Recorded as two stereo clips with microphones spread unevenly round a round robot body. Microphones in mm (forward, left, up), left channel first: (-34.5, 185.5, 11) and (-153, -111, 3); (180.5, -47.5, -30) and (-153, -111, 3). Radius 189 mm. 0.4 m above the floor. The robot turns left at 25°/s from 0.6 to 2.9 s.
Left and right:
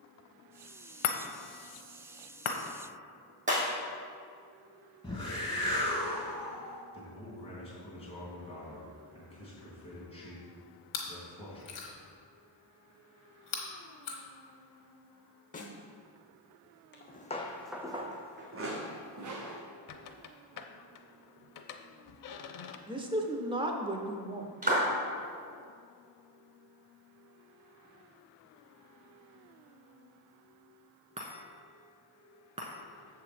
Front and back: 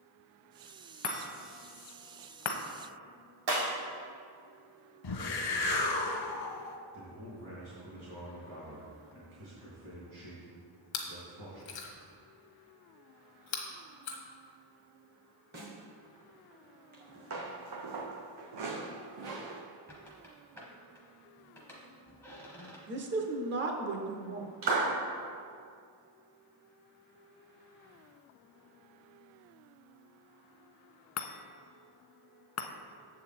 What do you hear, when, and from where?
1.0 s a chime: 70° left, 0.9 m; by 2.6 s 30° left, 0.9 m
3.5 s breaking glass: straight behind, 3 m
5.0 s a whoosh: 10° right, 0.9 m
6.9 s a man speaking: 140° left, 3 m
10.9 s chewing: 30° left, 1.2 m
15.5 s a snare drum: 130° left, 1.2 m
16.9 s footsteps: 125° left, 1.6 m; by 19.6 s 140° right, 2.5 m
19.9 s a squeak: 95° left, 0.7 m
22.9 s a woman speaking: 160° right, 0.8 m
24.6 s a clap: straight behind, 3.5 m
31.2 s a chime: 35° right, 0.9 m